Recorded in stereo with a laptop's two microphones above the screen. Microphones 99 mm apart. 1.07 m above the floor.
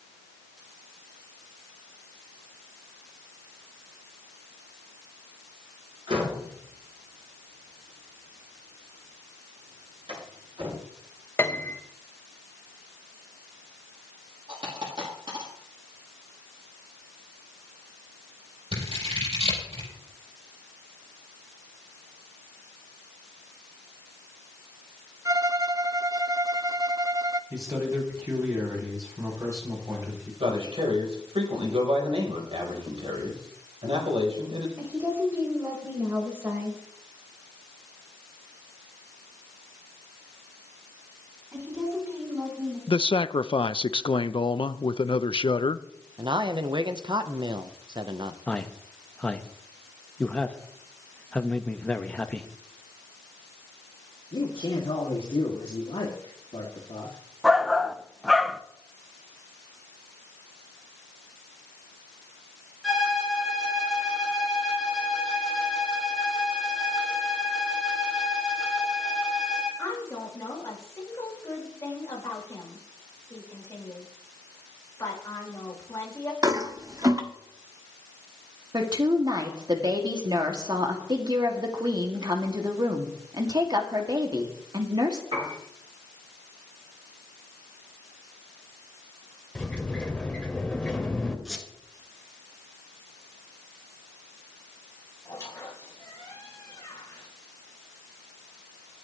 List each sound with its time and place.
6.1 s a door slam: 60° right (ahead or behind), 9 m
11.4 s a piano: 25° left (ahead or behind), 1.1 m
14.5 s a dropped coin: 55° right (ahead or behind), 8.5 m
18.7 s scissors: 80° right, 6 m
25.2 s a violin: 35° right (ahead or behind), 0.5 m
27.5 s a man speaking: 40° right (ahead or behind), 9.5 m
30.4 s a man speaking: 70° right (ahead or behind), 4 m
34.8 s a woman speaking: 25° right (ahead or behind), 4 m
41.5 s a woman speaking: 25° right (ahead or behind), 9 m
42.9 s a man speaking: 60° left (ahead or behind), 0.5 m
46.2 s a man speaking: 45° right (ahead or behind), 0.9 m
48.5 s a man speaking: 15° left (ahead or behind), 1.2 m
54.3 s a man speaking: 70° left (ahead or behind), 2.5 m
57.4 s a shout: centre (ahead or behind), 0.6 m
62.8 s a violin: centre (ahead or behind), 4 m
69.8 s a woman speaking: 30° left (ahead or behind), 4.5 m
76.4 s a toilet flushing: 40° right (ahead or behind), 1.0 m
78.7 s a woman speaking: 45° right (ahead or behind), 2.5 m
85.3 s a piano: 55° right (ahead or behind), 8.5 m
89.5 s a sliding door: 10° left (ahead or behind), 2.5 m
91.5 s a squeak: 5° right (ahead or behind), 2.5 m
95.2 s a squeak: 30° left (ahead or behind), 4.5 m